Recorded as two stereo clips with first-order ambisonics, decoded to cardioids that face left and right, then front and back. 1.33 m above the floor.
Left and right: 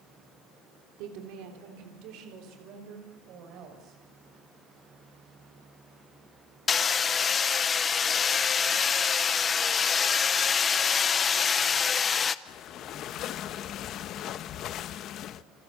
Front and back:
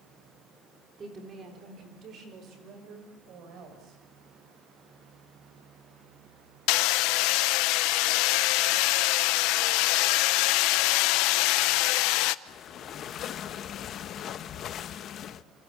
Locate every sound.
1.0 s a woman speaking: 110° right, 3.5 m; by 4.0 s 135° right, 6.5 m
6.7 s hammering: 20° left, 0.7 m
12.4 s breathing: 45° left, 0.8 m